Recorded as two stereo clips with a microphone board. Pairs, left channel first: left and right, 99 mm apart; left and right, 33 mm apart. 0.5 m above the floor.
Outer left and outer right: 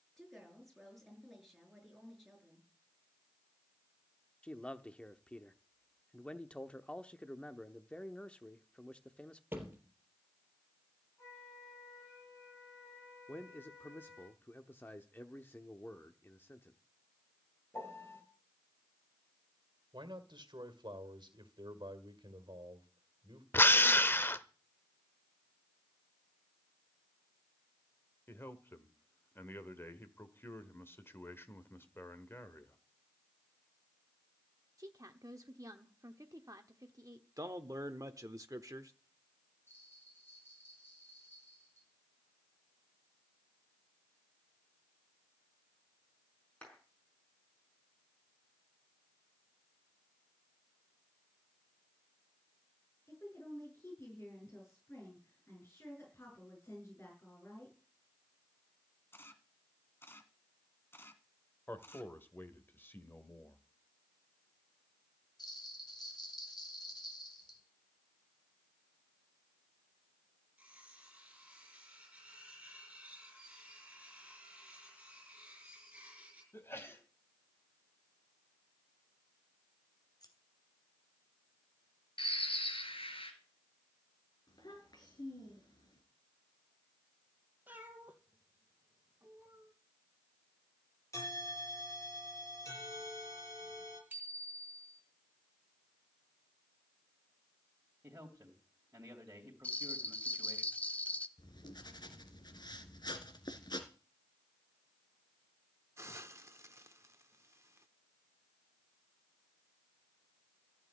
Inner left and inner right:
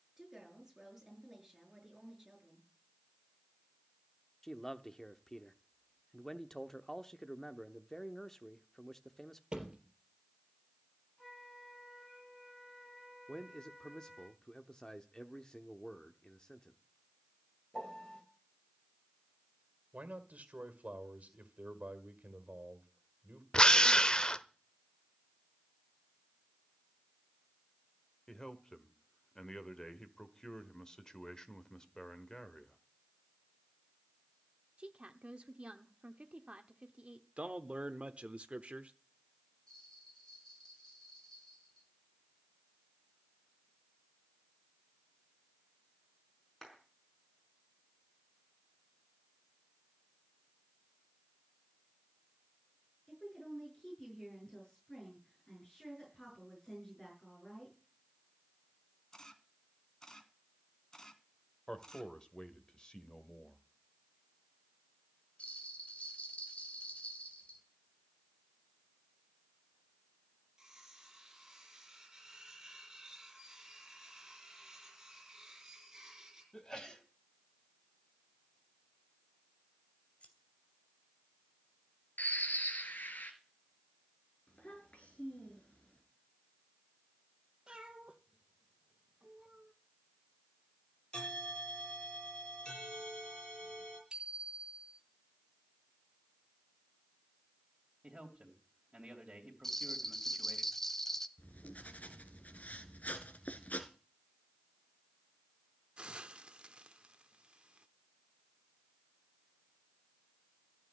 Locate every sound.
0.2 s a woman speaking: centre (ahead or behind), 7 m
4.4 s a man speaking: 10° left (ahead or behind), 0.9 m
9.5 s a thud: 20° right (ahead or behind), 3.5 m
11.2 s a flute: 25° left (ahead or behind), 10 m
13.3 s a man speaking: 20° left (ahead or behind), 0.9 m
17.7 s a piano: 25° left (ahead or behind), 3 m
19.9 s a man speaking: 55° right (ahead or behind), 2 m
23.5 s a drill: 25° left (ahead or behind), 0.6 m
28.3 s a man speaking: 25° left (ahead or behind), 1.5 m
34.8 s a woman speaking: 40° right (ahead or behind), 1.1 m
37.4 s a man speaking: 35° right (ahead or behind), 0.9 m
39.7 s a bell: 25° left (ahead or behind), 7 m
46.6 s a clap: 15° left (ahead or behind), 5.5 m
53.1 s a woman speaking: 30° left (ahead or behind), 7 m
59.1 s a camera shutter: 25° left (ahead or behind), 1.7 m
61.7 s a man speaking: 20° left (ahead or behind), 1.6 m
65.4 s a bell: 50° left (ahead or behind), 2.5 m
70.6 s cutlery clinking: 15° right (ahead or behind), 7 m
76.5 s a sneeze: 25° left (ahead or behind), 3 m
80.2 s scissors: 45° left (ahead or behind), 3 m
82.2 s a bird: 75° left (ahead or behind), 3 m
84.5 s a child speaking: 45° left (ahead or behind), 6.5 m
87.7 s a cat meowing: 20° right (ahead or behind), 2.5 m
91.1 s a bell: 35° left (ahead or behind), 7 m
94.1 s a bicycle bell: 20° right (ahead or behind), 3.5 m
98.0 s a man speaking: 30° right (ahead or behind), 3 m
99.6 s a bell: 15° left (ahead or behind), 0.7 m
101.4 s writing: 50° left (ahead or behind), 1.8 m
106.0 s a hiss: 30° right (ahead or behind), 0.8 m